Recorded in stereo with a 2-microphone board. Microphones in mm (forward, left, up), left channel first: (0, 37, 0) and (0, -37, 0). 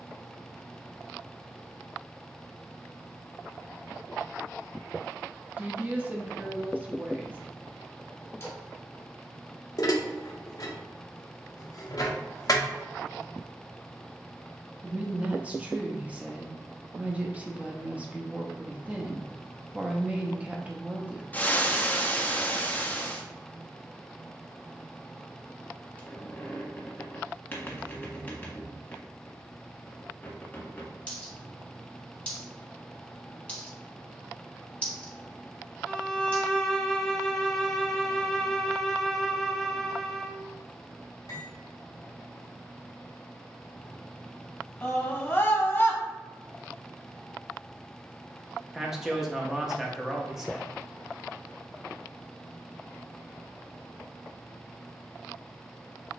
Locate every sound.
5.6 s a woman speaking: 20° right (ahead or behind), 0.6 m
8.4 s a splash: 35° left (ahead or behind), 2 m
9.8 s dishes clattering: 50° left (ahead or behind), 0.6 m
14.8 s a woman speaking: 20° right (ahead or behind), 0.7 m
21.3 s frying: 20° left (ahead or behind), 0.6 m
26.0 s a squeak: 25° left (ahead or behind), 1.2 m
31.1 s a dropped coin: 15° left (ahead or behind), 1.1 m
35.9 s a violin: 5° left (ahead or behind), 0.5 m
41.3 s cutlery clinking: 55° left (ahead or behind), 1.5 m
44.8 s a scream: 30° left (ahead or behind), 0.9 m
48.7 s a man speaking: 5° right (ahead or behind), 0.8 m